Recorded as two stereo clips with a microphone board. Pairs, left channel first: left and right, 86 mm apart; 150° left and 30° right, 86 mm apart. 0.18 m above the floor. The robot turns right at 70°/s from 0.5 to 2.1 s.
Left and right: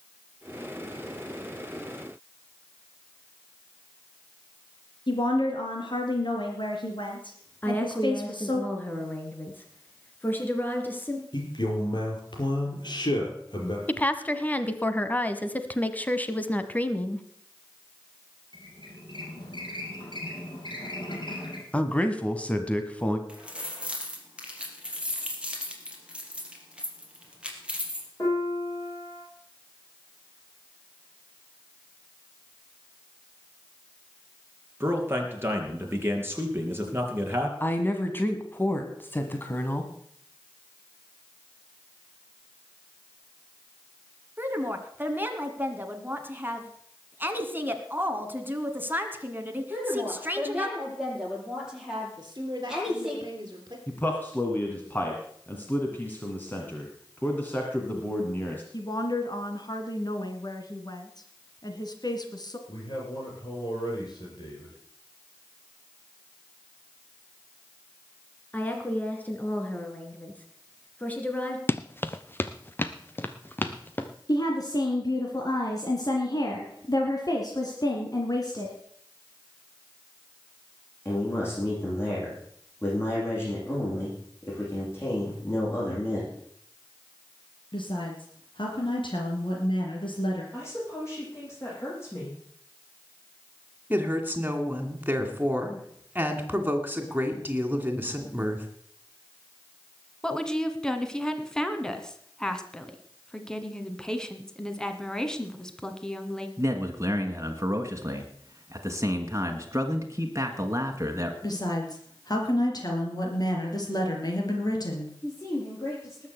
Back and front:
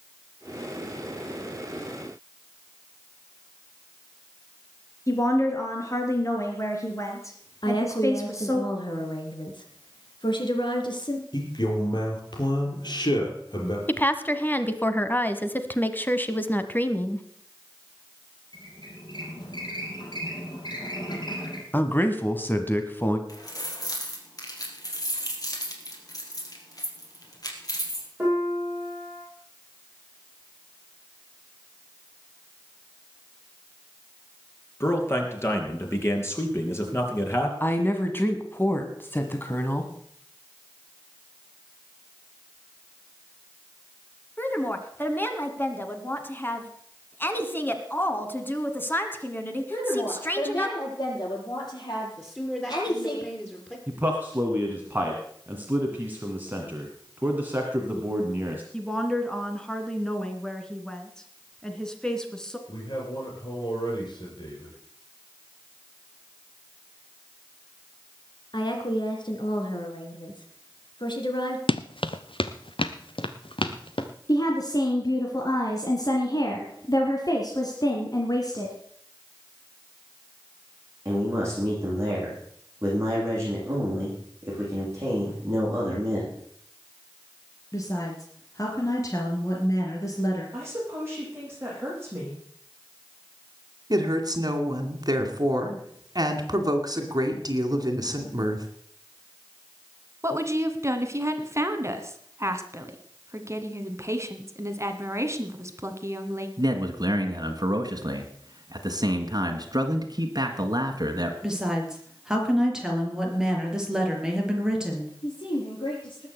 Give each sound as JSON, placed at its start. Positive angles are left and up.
{"t": 5.1, "sound": "a woman speaking", "azimuth_deg": 100, "distance_m": 3.5}
{"t": 7.6, "sound": "a woman speaking", "azimuth_deg": 155, "distance_m": 3.0}
{"t": 11.3, "sound": "a man speaking", "azimuth_deg": 120, "distance_m": 4.5}
{"t": 13.9, "sound": "a woman speaking", "azimuth_deg": 125, "distance_m": 1.0}
{"t": 18.5, "sound": "a squeak", "azimuth_deg": 120, "distance_m": 4.0}
{"t": 21.7, "sound": "a man speaking", "azimuth_deg": 140, "distance_m": 1.2}
{"t": 23.3, "sound": "keys jangling", "azimuth_deg": -170, "distance_m": 3.0}
{"t": 28.2, "sound": "a piano", "azimuth_deg": 40, "distance_m": 6.5}
{"t": 34.8, "sound": "a man speaking", "azimuth_deg": -150, "distance_m": 3.0}
{"t": 37.6, "sound": "a woman speaking", "azimuth_deg": 120, "distance_m": 1.4}
{"t": 44.4, "sound": "a woman speaking", "azimuth_deg": -150, "distance_m": 1.8}
{"t": 49.7, "sound": "a woman speaking", "azimuth_deg": -175, "distance_m": 7.0}
{"t": 52.2, "sound": "a woman speaking", "azimuth_deg": -135, "distance_m": 3.5}
{"t": 53.9, "sound": "a man speaking", "azimuth_deg": 30, "distance_m": 2.0}
{"t": 58.7, "sound": "a woman speaking", "azimuth_deg": 70, "distance_m": 2.0}
{"t": 62.7, "sound": "a man speaking", "azimuth_deg": 120, "distance_m": 4.5}
{"t": 68.5, "sound": "a woman speaking", "azimuth_deg": 160, "distance_m": 3.0}
{"t": 71.7, "sound": "running footsteps", "azimuth_deg": 150, "distance_m": 0.6}
{"t": 74.3, "sound": "a woman speaking", "azimuth_deg": 120, "distance_m": 1.9}
{"t": 81.0, "sound": "a man speaking", "azimuth_deg": 25, "distance_m": 8.5}
{"t": 87.7, "sound": "a woman speaking", "azimuth_deg": 100, "distance_m": 3.0}
{"t": 90.5, "sound": "a woman speaking", "azimuth_deg": 30, "distance_m": 9.0}
{"t": 93.9, "sound": "a woman speaking", "azimuth_deg": -30, "distance_m": 2.5}
{"t": 100.2, "sound": "a woman speaking", "azimuth_deg": 10, "distance_m": 1.5}
{"t": 106.6, "sound": "a man speaking", "azimuth_deg": -45, "distance_m": 1.6}
{"t": 111.4, "sound": "a woman speaking", "azimuth_deg": 50, "distance_m": 3.5}
{"t": 115.2, "sound": "a woman speaking", "azimuth_deg": 150, "distance_m": 5.0}